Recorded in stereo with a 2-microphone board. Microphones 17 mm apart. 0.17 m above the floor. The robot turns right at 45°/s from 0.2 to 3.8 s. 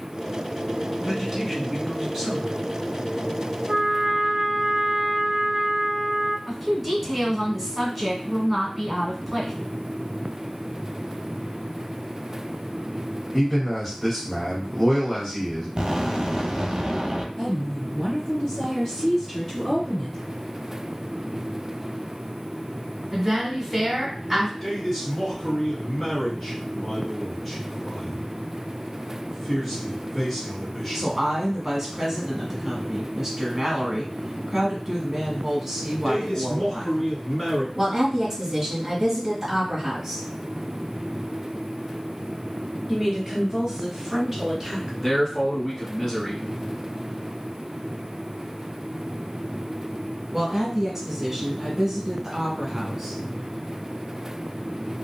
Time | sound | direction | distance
1.0 | a man speaking | 65° right | 1.6 m
3.7 | a trumpet | 25° right (ahead or behind) | 0.9 m
6.5 | a woman speaking | 5° right (ahead or behind) | 1.3 m
13.3 | a man speaking | 5° left (ahead or behind) | 1.5 m
15.8 | an explosion | 55° right (ahead or behind) | 0.7 m
17.4 | a woman speaking | 30° left (ahead or behind) | 1.8 m
23.1 | a woman speaking | 5° right (ahead or behind) | 1.3 m
24.6 | a man speaking | 10° left (ahead or behind) | 1.7 m
30.9 | a woman speaking | 20° right (ahead or behind) | 1.1 m
36.0 | a man speaking | 35° left (ahead or behind) | 1.6 m
37.8 | a woman speaking | 15° right (ahead or behind) | 1.5 m
42.9 | a woman speaking | centre (ahead or behind) | 1.4 m
45.0 | a man speaking | 20° left (ahead or behind) | 1.2 m
50.3 | a woman speaking | 25° right (ahead or behind) | 1.1 m